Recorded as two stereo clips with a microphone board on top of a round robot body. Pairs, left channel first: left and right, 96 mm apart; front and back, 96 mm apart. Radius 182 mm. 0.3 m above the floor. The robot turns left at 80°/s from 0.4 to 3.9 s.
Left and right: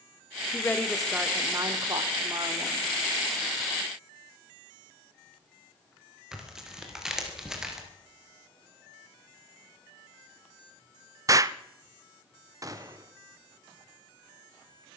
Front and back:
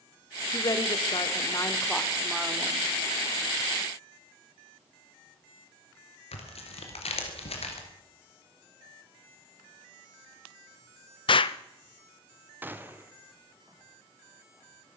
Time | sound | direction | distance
0.5 | a woman speaking | 40° left | 1.7 m
6.3 | tearing paper | 5° right | 2.5 m
11.3 | an explosion | 35° right | 0.5 m
12.6 | a gunshot | 120° right | 1.5 m